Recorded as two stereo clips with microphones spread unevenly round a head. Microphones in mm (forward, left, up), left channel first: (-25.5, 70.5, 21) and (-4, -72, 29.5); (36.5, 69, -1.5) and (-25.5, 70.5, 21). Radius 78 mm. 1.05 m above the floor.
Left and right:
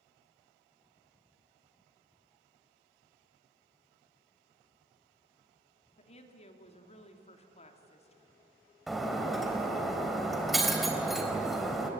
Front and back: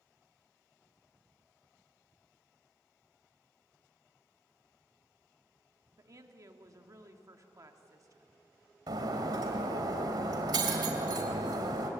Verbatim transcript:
Anthea was a really first-class sister.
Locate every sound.
6.0 s a woman speaking: 140° left, 3 m
8.9 s breaking glass: 170° right, 3 m